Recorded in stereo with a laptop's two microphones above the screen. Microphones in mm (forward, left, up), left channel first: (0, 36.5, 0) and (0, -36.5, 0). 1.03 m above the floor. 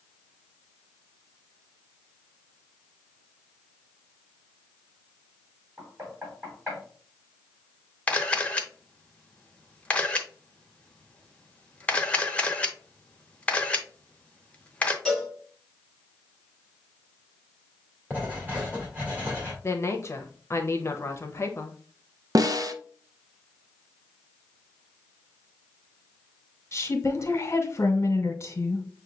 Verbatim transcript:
Their nature I need not write on paper. She bent her head for a minute or two,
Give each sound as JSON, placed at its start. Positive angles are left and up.
{"t": 5.8, "sound": "knocking", "side_deg": -35, "distance_m": 3.5}
{"t": 8.1, "sound": "a camera shutter", "side_deg": 15, "distance_m": 0.7}
{"t": 15.1, "sound": "a cowbell", "side_deg": 0, "distance_m": 1.7}
{"t": 18.1, "sound": "writing", "side_deg": -25, "distance_m": 1.8}
{"t": 19.6, "sound": "a woman speaking", "side_deg": 35, "distance_m": 0.8}
{"t": 22.4, "sound": "a snare drum", "side_deg": -55, "distance_m": 0.6}
{"t": 26.7, "sound": "a woman speaking", "side_deg": 40, "distance_m": 1.2}